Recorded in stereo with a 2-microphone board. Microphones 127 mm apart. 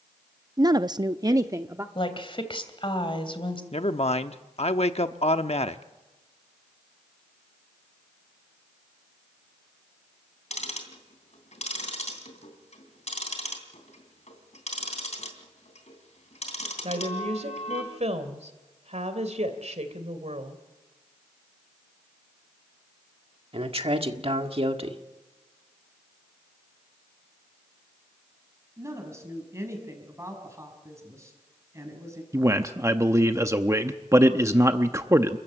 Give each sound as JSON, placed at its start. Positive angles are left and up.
{"t": 0.6, "sound": "a woman speaking", "side_deg": -30, "distance_m": 0.6}
{"t": 1.9, "sound": "a woman speaking", "side_deg": 45, "distance_m": 3.0}
{"t": 3.7, "sound": "a man speaking", "side_deg": 55, "distance_m": 0.9}
{"t": 10.5, "sound": "ticking", "side_deg": 60, "distance_m": 3.0}
{"t": 16.8, "sound": "a woman speaking", "side_deg": -65, "distance_m": 2.5}
{"t": 23.5, "sound": "a man speaking", "side_deg": -50, "distance_m": 1.7}
{"t": 28.8, "sound": "a woman speaking", "side_deg": -20, "distance_m": 5.5}
{"t": 32.3, "sound": "a man speaking", "side_deg": -25, "distance_m": 0.8}